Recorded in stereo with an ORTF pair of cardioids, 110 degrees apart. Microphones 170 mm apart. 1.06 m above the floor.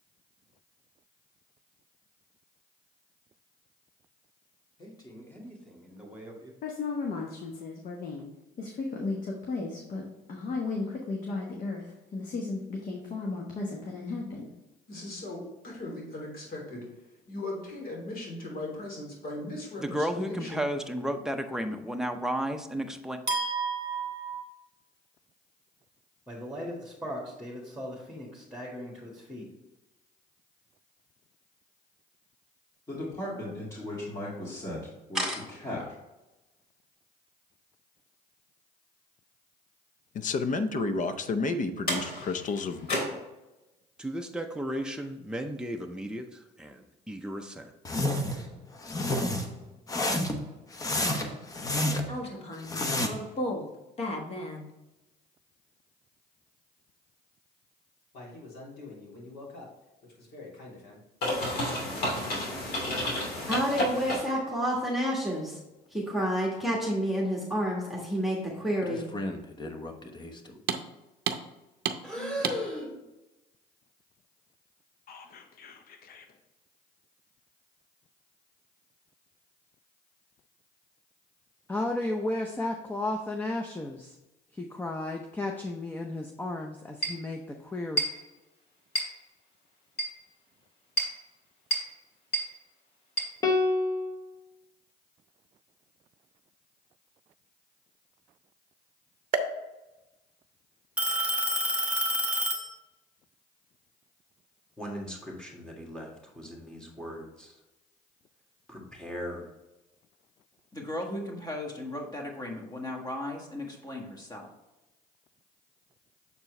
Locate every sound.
4.8 s a man speaking: 25° left, 2 m; by 6.5 s 20° right, 2 m
6.6 s a woman speaking: 60° left, 0.9 m
8.6 s a woman speaking: 50° left, 1.3 m
14.9 s a man speaking: 60° left, 3.5 m
19.8 s a woman speaking: 5° right, 0.7 m
23.3 s a clink: 25° right, 1.6 m
26.3 s a man speaking: 5° right, 1.8 m
32.9 s a man speaking: 20° left, 2 m
35.1 s a camera shutter: 5° right, 2 m
40.1 s a man speaking: 45° left, 0.6 m
41.9 s a door slam: 60° left, 3 m
44.0 s a man speaking: 5° right, 0.5 m
47.9 s a whoosh: 20° left, 0.8 m
52.1 s a woman speaking: 35° left, 1.6 m
58.1 s a man speaking: 65° left, 3.5 m
61.2 s a bird: 65° left, 3 m
63.5 s a woman speaking: straight ahead, 1.5 m
68.8 s a man speaking: 25° left, 1.1 m
70.7 s hammering: 65° right, 0.6 m
72.0 s breathing: 5° left, 2.0 m
75.1 s whispering: 60° left, 1.0 m
81.7 s a woman speaking: 10° left, 0.6 m
87.0 s a clink: 40° left, 3 m
93.4 s a piano: 20° left, 0.9 m
99.3 s a pop: 55° right, 0.7 m
101.0 s a phone ringing: 5° right, 1.1 m
104.8 s a man speaking: 5° left, 1.9 m
110.7 s a woman speaking: 20° left, 1.6 m